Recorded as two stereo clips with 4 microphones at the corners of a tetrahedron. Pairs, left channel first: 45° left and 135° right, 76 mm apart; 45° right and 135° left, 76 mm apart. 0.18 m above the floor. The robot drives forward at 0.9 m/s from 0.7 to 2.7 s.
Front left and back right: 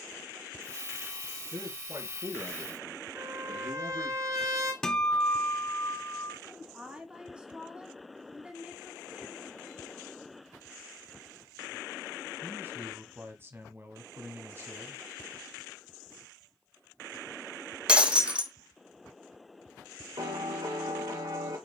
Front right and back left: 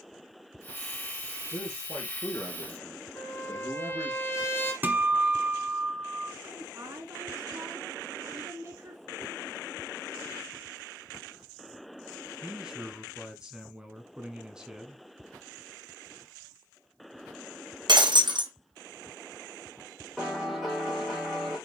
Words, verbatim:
It's quite clear, I guess. But whoever... He's here, replied Sam Weller, putting in his head.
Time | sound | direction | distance
1.5 | a man speaking | 85° right | 3 m
3.1 | a trumpet | 95° right | 2.5 m
4.8 | a guitar | 115° left | 1.3 m
6.4 | a woman speaking | 155° left | 2 m
12.4 | a man speaking | 155° right | 1.3 m
17.9 | breaking glass | 150° left | 1.4 m
20.2 | a piano | 135° right | 3.5 m